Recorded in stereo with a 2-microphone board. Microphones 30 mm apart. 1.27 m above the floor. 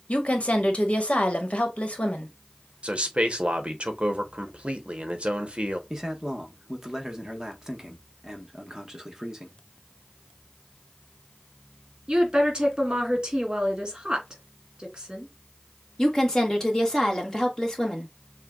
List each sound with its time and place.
0.1 s a woman speaking: 45° left (ahead or behind), 1.4 m
2.8 s a man speaking: 40° right (ahead or behind), 1.1 m
5.9 s a man speaking: 15° right (ahead or behind), 1.2 m
12.1 s a woman speaking: 25° right (ahead or behind), 2.5 m
16.0 s a woman speaking: 20° left (ahead or behind), 1.7 m